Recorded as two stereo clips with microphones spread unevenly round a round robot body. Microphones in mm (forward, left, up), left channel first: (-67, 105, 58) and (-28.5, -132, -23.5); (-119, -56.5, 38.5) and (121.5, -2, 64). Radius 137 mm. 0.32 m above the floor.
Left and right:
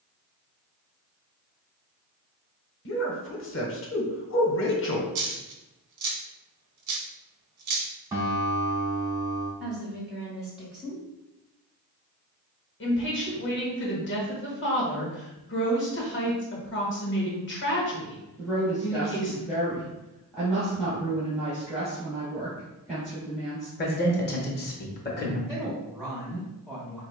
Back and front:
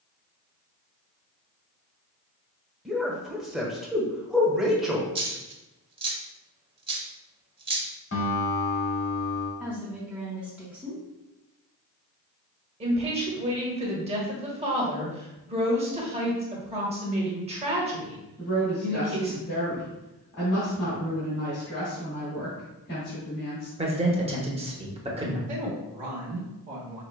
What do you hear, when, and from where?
2.9 s a man speaking: 110° left, 1.0 m
5.2 s a dropped coin: 60° right, 0.9 m
8.1 s a guitar: 145° right, 1.7 m
9.6 s a woman speaking: 80° right, 1.3 m
12.8 s a woman speaking: 65° left, 1.2 m
18.4 s a woman speaking: 155° right, 1.9 m
23.8 s a man speaking: 55° left, 1.0 m
25.5 s a woman speaking: 20° right, 1.1 m